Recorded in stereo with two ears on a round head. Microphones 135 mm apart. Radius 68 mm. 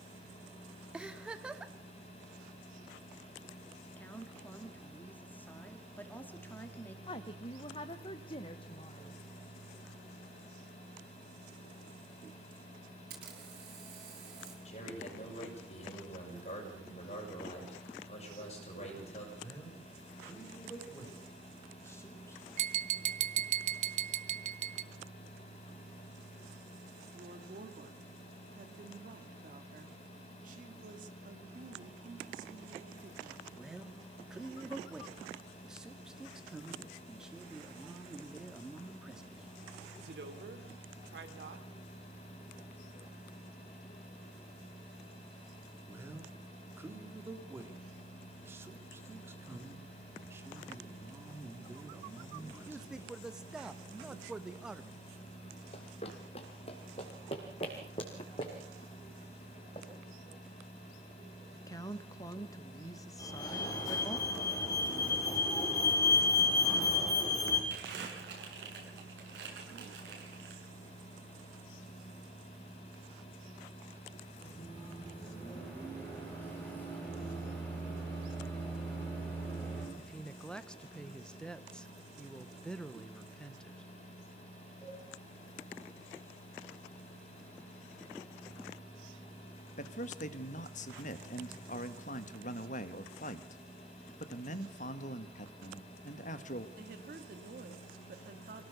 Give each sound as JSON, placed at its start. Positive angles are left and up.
{"t": 0.9, "sound": "a giggle", "side_deg": -5, "distance_m": 1.1}
{"t": 3.8, "sound": "a woman speaking", "side_deg": 10, "distance_m": 2.5}
{"t": 7.1, "sound": "a woman speaking", "side_deg": 35, "distance_m": 0.8}
{"t": 13.1, "sound": "a camera shutter", "side_deg": -75, "distance_m": 8.5}
{"t": 14.7, "sound": "a man speaking", "side_deg": 45, "distance_m": 7.0}
{"t": 19.4, "sound": "a man speaking", "side_deg": 15, "distance_m": 5.0}
{"t": 22.6, "sound": "tapping", "side_deg": -45, "distance_m": 0.9}
{"t": 27.1, "sound": "a woman speaking", "side_deg": -60, "distance_m": 2.5}
{"t": 33.6, "sound": "a man speaking", "side_deg": -5, "distance_m": 2.5}
{"t": 40.0, "sound": "a woman speaking", "side_deg": -80, "distance_m": 3.0}
{"t": 45.9, "sound": "a man speaking", "side_deg": -15, "distance_m": 2.5}
{"t": 52.7, "sound": "a man speaking", "side_deg": -5, "distance_m": 1.1}
{"t": 55.7, "sound": "running footsteps", "side_deg": 40, "distance_m": 1.7}
{"t": 61.5, "sound": "a woman speaking", "side_deg": 25, "distance_m": 1.5}
{"t": 63.2, "sound": "a fire alarm", "side_deg": 25, "distance_m": 6.5}
{"t": 67.7, "sound": "crumpling", "side_deg": -85, "distance_m": 8.0}
{"t": 74.4, "sound": "a microwave", "side_deg": 10, "distance_m": 8.0}
{"t": 80.0, "sound": "a woman speaking", "side_deg": 5, "distance_m": 1.0}
{"t": 84.8, "sound": "a cowbell", "side_deg": 5, "distance_m": 10.0}
{"t": 89.8, "sound": "a man speaking", "side_deg": 55, "distance_m": 1.3}
{"t": 96.8, "sound": "a woman speaking", "side_deg": -60, "distance_m": 2.0}